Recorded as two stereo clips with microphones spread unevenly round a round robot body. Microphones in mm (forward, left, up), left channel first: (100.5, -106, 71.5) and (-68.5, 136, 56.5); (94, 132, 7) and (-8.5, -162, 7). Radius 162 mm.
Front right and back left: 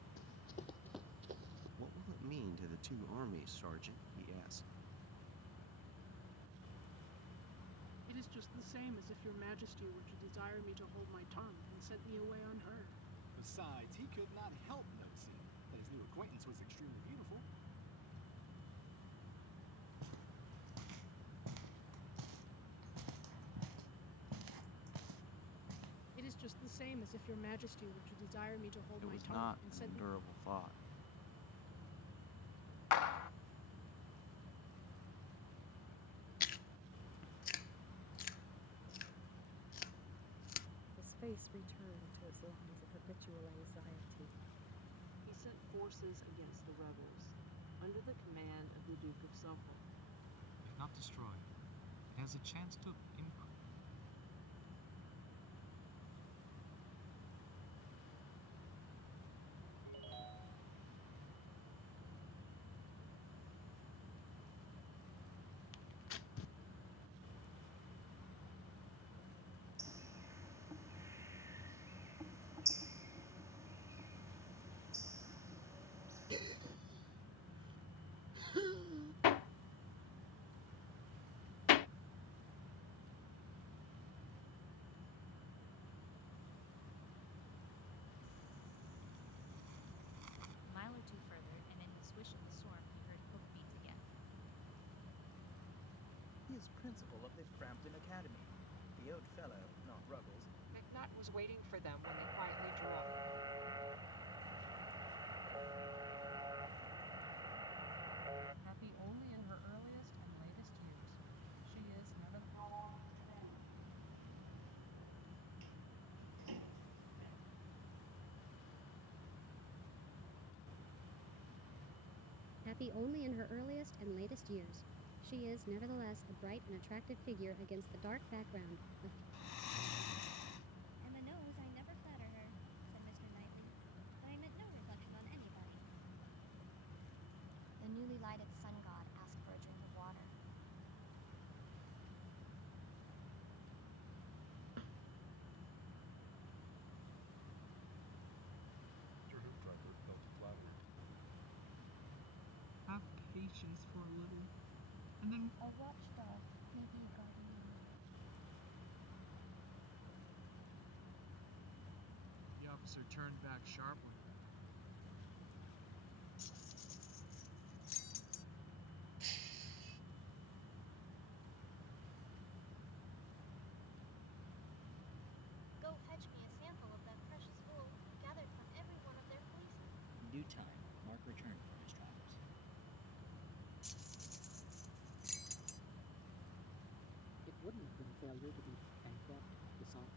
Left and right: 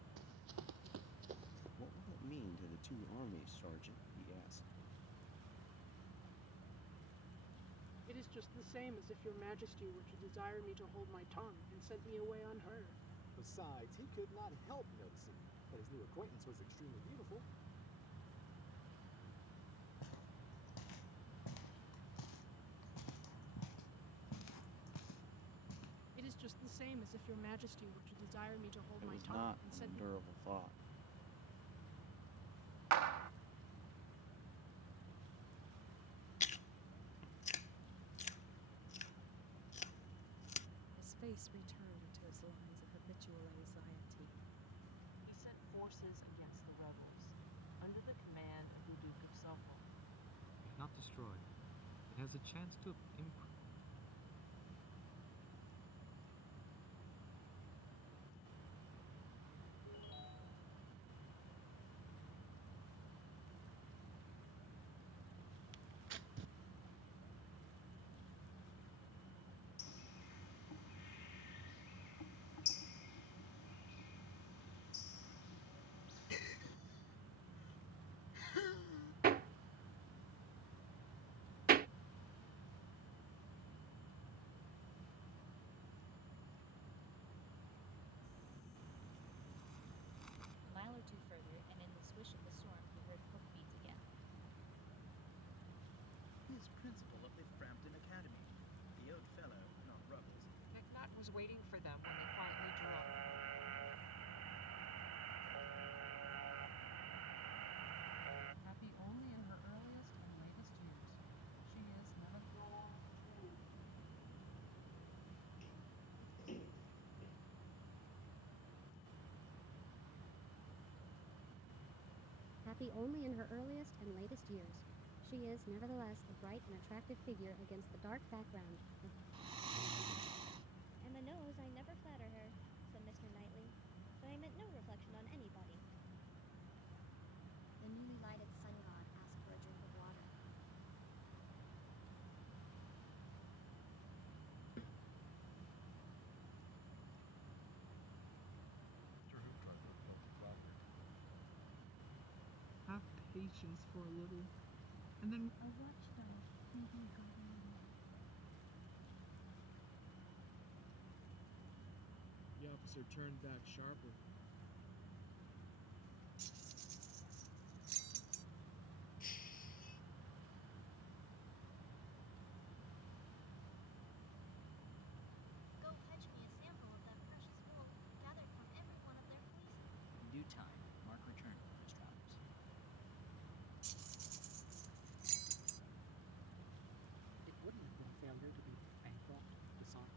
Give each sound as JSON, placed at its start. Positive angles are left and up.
{"t": 0.2, "sound": "running footsteps", "azimuth_deg": -100}
{"t": 1.8, "sound": "a man speaking", "azimuth_deg": 135}
{"t": 8.1, "sound": "a woman speaking", "azimuth_deg": 165}
{"t": 13.3, "sound": "a man speaking", "azimuth_deg": 150}
{"t": 20.0, "sound": "footsteps", "azimuth_deg": 95}
{"t": 26.2, "sound": "a woman speaking", "azimuth_deg": -105}
{"t": 29.0, "sound": "a man speaking", "azimuth_deg": -45}
{"t": 32.9, "sound": "a clap", "azimuth_deg": -75}
{"t": 36.4, "sound": "chewing", "azimuth_deg": 5}
{"t": 41.0, "sound": "a woman speaking", "azimuth_deg": -155}
{"t": 45.3, "sound": "a woman speaking", "azimuth_deg": 95}
{"t": 50.6, "sound": "a man speaking", "azimuth_deg": 155}
{"t": 59.9, "sound": "a ringtone", "azimuth_deg": 120}
{"t": 65.7, "sound": "tearing paper", "azimuth_deg": -75}
{"t": 69.8, "sound": "a bird", "azimuth_deg": 45}
{"t": 76.3, "sound": "a gasp", "azimuth_deg": 50}
{"t": 79.2, "sound": "hammering", "azimuth_deg": -50}
{"t": 88.2, "sound": "crumpling", "azimuth_deg": 160}
{"t": 90.7, "sound": "a woman speaking", "azimuth_deg": -40}
{"t": 96.5, "sound": "a man speaking", "azimuth_deg": 25}
{"t": 100.7, "sound": "a woman speaking", "azimuth_deg": 110}
{"t": 102.0, "sound": "a buzzer", "azimuth_deg": -155}
{"t": 108.6, "sound": "a woman speaking", "azimuth_deg": 105}
{"t": 112.5, "sound": "a sliding door", "azimuth_deg": 140}
{"t": 122.7, "sound": "a woman speaking", "azimuth_deg": 170}
{"t": 129.3, "sound": "snoring", "azimuth_deg": -40}
{"t": 131.0, "sound": "a woman speaking", "azimuth_deg": 160}
{"t": 137.8, "sound": "a woman speaking", "azimuth_deg": 130}
{"t": 144.8, "sound": "a snare drum", "azimuth_deg": 135}
{"t": 149.3, "sound": "a man speaking", "azimuth_deg": 105}
{"t": 152.9, "sound": "a woman speaking", "azimuth_deg": 160}
{"t": 155.6, "sound": "a woman speaking", "azimuth_deg": 130}
{"t": 162.5, "sound": "a woman speaking", "azimuth_deg": 140}
{"t": 166.4, "sound": "keys jangling", "azimuth_deg": -105}
{"t": 169.2, "sound": "breaking glass", "azimuth_deg": 135}
{"t": 175.8, "sound": "a woman speaking", "azimuth_deg": 115}
{"t": 180.2, "sound": "a man speaking", "azimuth_deg": 65}
{"t": 183.8, "sound": "keys jangling", "azimuth_deg": -145}
{"t": 187.5, "sound": "a man speaking", "azimuth_deg": -130}